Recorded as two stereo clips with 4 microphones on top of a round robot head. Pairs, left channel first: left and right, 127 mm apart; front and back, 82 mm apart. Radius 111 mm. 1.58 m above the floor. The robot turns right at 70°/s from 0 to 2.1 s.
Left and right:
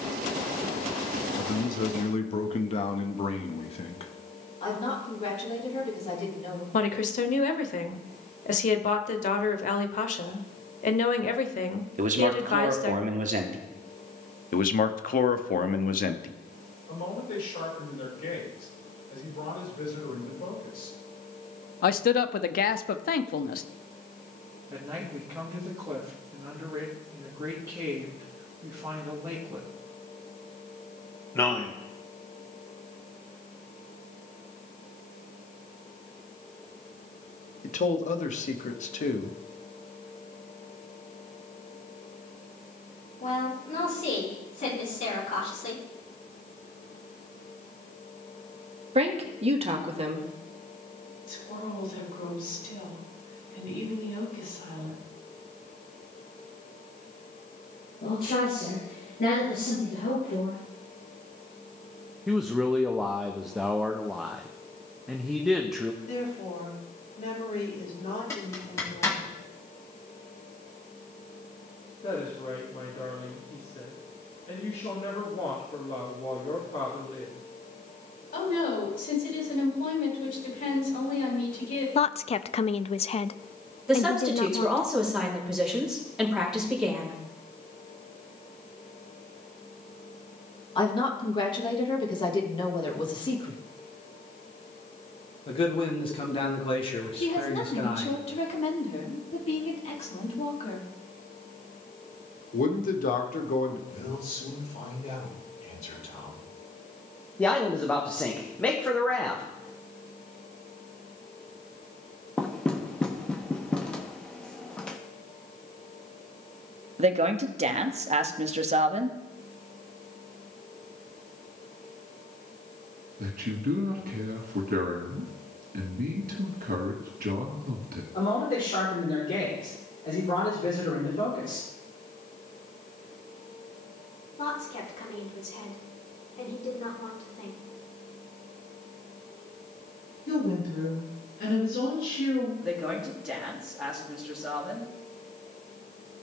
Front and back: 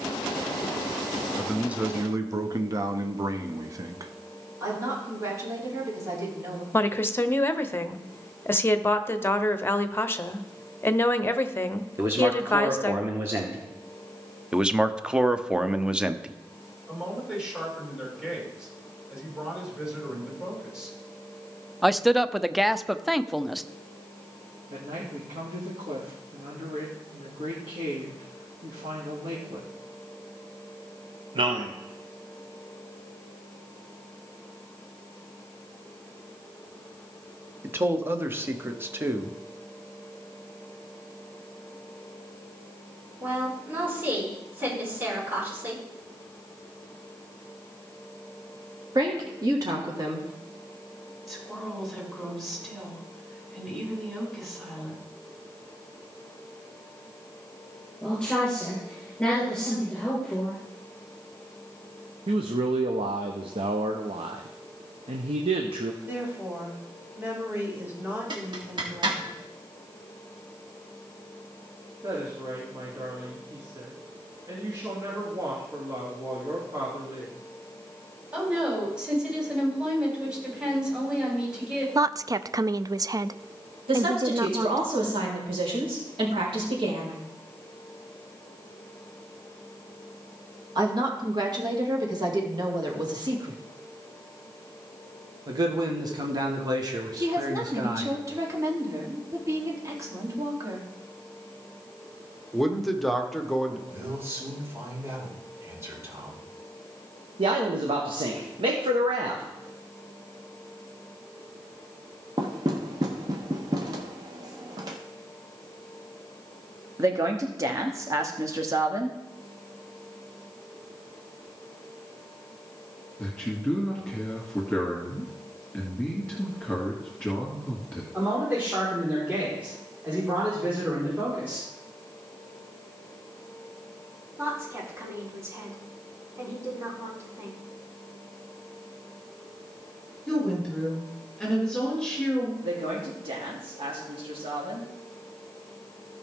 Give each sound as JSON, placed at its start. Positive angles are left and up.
{"t": 1.4, "sound": "a man speaking", "azimuth_deg": 80, "distance_m": 1.1}
{"t": 4.6, "sound": "a woman speaking", "azimuth_deg": 125, "distance_m": 5.0}
{"t": 6.7, "sound": "a woman speaking", "azimuth_deg": 60, "distance_m": 0.9}
{"t": 12.0, "sound": "a man speaking", "azimuth_deg": -115, "distance_m": 1.3}
{"t": 14.5, "sound": "a man speaking", "azimuth_deg": 95, "distance_m": 0.9}
{"t": 16.9, "sound": "a man speaking", "azimuth_deg": 95, "distance_m": 5.5}
{"t": 21.8, "sound": "a man speaking", "azimuth_deg": 90, "distance_m": 0.5}
{"t": 24.7, "sound": "a man speaking", "azimuth_deg": -160, "distance_m": 2.5}
{"t": 31.4, "sound": "a man speaking", "azimuth_deg": 160, "distance_m": 1.0}
{"t": 37.6, "sound": "a man speaking", "azimuth_deg": 115, "distance_m": 1.3}
{"t": 43.2, "sound": "a woman speaking", "azimuth_deg": 110, "distance_m": 5.5}
{"t": 49.0, "sound": "a woman speaking", "azimuth_deg": -130, "distance_m": 1.6}
{"t": 51.3, "sound": "a woman speaking", "azimuth_deg": 85, "distance_m": 6.5}
{"t": 58.0, "sound": "a woman speaking", "azimuth_deg": 75, "distance_m": 5.0}
{"t": 62.3, "sound": "a man speaking", "azimuth_deg": 180, "distance_m": 0.8}
{"t": 66.0, "sound": "a woman speaking", "azimuth_deg": 115, "distance_m": 5.5}
{"t": 68.3, "sound": "a zipper", "azimuth_deg": 155, "distance_m": 1.9}
{"t": 72.0, "sound": "a woman speaking", "azimuth_deg": 130, "distance_m": 3.0}
{"t": 78.3, "sound": "a woman speaking", "azimuth_deg": 100, "distance_m": 6.5}
{"t": 82.0, "sound": "a woman speaking", "azimuth_deg": 130, "distance_m": 0.6}
{"t": 83.9, "sound": "a woman speaking", "azimuth_deg": -175, "distance_m": 4.0}
{"t": 90.8, "sound": "a woman speaking", "azimuth_deg": 145, "distance_m": 2.5}
{"t": 95.5, "sound": "a man speaking", "azimuth_deg": 140, "distance_m": 1.5}
{"t": 97.2, "sound": "a woman speaking", "azimuth_deg": 125, "distance_m": 3.0}
{"t": 102.5, "sound": "a man speaking", "azimuth_deg": 85, "distance_m": 1.5}
{"t": 103.9, "sound": "a man speaking", "azimuth_deg": 120, "distance_m": 5.5}
{"t": 107.4, "sound": "a man speaking", "azimuth_deg": 170, "distance_m": 1.4}
{"t": 112.4, "sound": "knocking", "azimuth_deg": 170, "distance_m": 0.8}
{"t": 117.0, "sound": "a woman speaking", "azimuth_deg": -125, "distance_m": 1.0}
{"t": 123.2, "sound": "a man speaking", "azimuth_deg": -85, "distance_m": 2.0}
{"t": 128.1, "sound": "a man speaking", "azimuth_deg": 110, "distance_m": 4.5}
{"t": 134.4, "sound": "a woman speaking", "azimuth_deg": 120, "distance_m": 4.0}
{"t": 140.3, "sound": "a woman speaking", "azimuth_deg": 80, "distance_m": 5.5}
{"t": 142.6, "sound": "a woman speaking", "azimuth_deg": -175, "distance_m": 3.0}